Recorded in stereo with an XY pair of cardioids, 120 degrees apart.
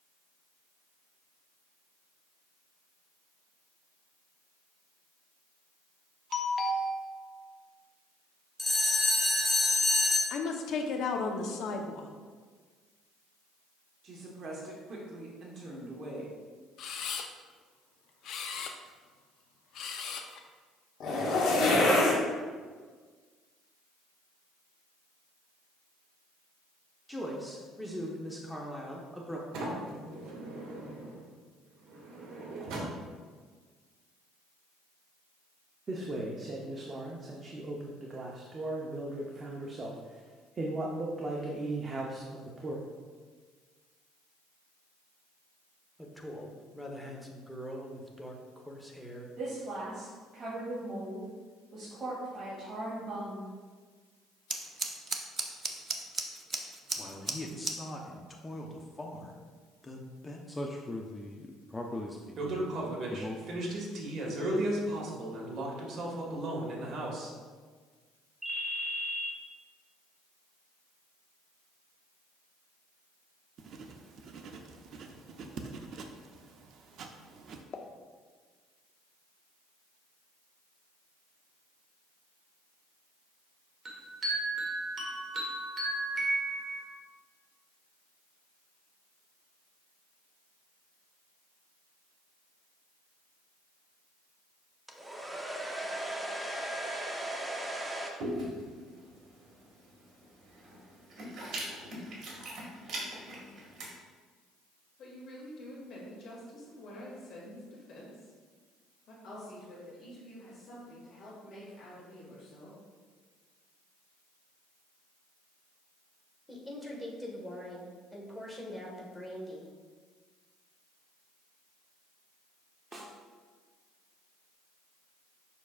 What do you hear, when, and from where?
6.3 s a doorbell: 30° left, 0.8 m
8.6 s a bell: 15° left, 1.2 m
10.3 s a woman speaking: 65° left, 0.9 m
14.0 s a woman speaking: 45° right, 1.3 m
16.8 s a camera shutter: 65° left, 0.6 m
21.0 s a zipper: 65° left, 2.0 m
27.1 s a woman speaking: 5° left, 0.9 m
29.5 s a sliding door: 60° right, 1.6 m
35.9 s a man speaking: 30° right, 0.8 m
46.0 s a man speaking: straight ahead, 1.1 m
49.4 s a woman speaking: 25° right, 2.5 m
54.5 s scissors: 30° right, 0.7 m
57.0 s a man speaking: 20° left, 0.9 m
60.5 s a man speaking: 10° left, 0.5 m
62.4 s a man speaking: 50° right, 1.7 m
68.4 s a ringtone: 15° right, 2.0 m
73.6 s writing: 55° right, 0.6 m
77.7 s a pop: 45° left, 0.6 m
83.8 s a chime: 30° right, 1.5 m
94.9 s a hair dryer: 10° right, 0.8 m
98.2 s chewing: 45° right, 2.0 m
105.0 s a woman speaking: 55° left, 2.5 m
109.2 s a woman speaking: 55° left, 2.5 m
116.5 s a woman speaking: 5° left, 1.6 m
122.9 s a snare drum: 25° right, 1.1 m